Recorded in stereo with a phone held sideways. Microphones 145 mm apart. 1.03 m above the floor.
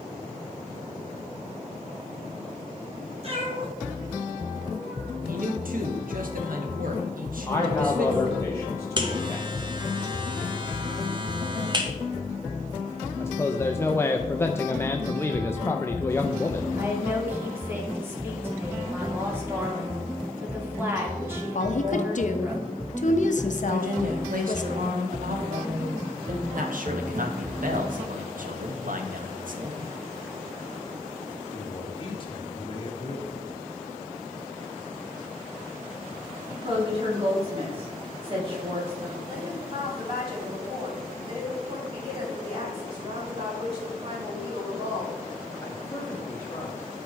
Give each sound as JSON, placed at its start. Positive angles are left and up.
{"t": 3.2, "sound": "a cat meowing", "side_deg": -45, "distance_m": 1.7}
{"t": 5.3, "sound": "a man speaking", "side_deg": -75, "distance_m": 1.3}
{"t": 7.5, "sound": "a man speaking", "side_deg": 20, "distance_m": 0.7}
{"t": 9.0, "sound": "a buzzer", "side_deg": -30, "distance_m": 0.9}
{"t": 13.2, "sound": "a man speaking", "side_deg": 15, "distance_m": 0.5}
{"t": 16.8, "sound": "a woman speaking", "side_deg": -15, "distance_m": 2.0}
{"t": 21.6, "sound": "a woman speaking", "side_deg": 60, "distance_m": 0.7}
{"t": 23.6, "sound": "a woman speaking", "side_deg": -75, "distance_m": 1.7}
{"t": 26.6, "sound": "a man speaking", "side_deg": -70, "distance_m": 1.1}
{"t": 31.5, "sound": "a man speaking", "side_deg": 35, "distance_m": 1.6}
{"t": 36.5, "sound": "a woman speaking", "side_deg": -40, "distance_m": 2.5}
{"t": 39.3, "sound": "a woman speaking", "side_deg": -45, "distance_m": 3.5}
{"t": 45.6, "sound": "a man speaking", "side_deg": 15, "distance_m": 2.0}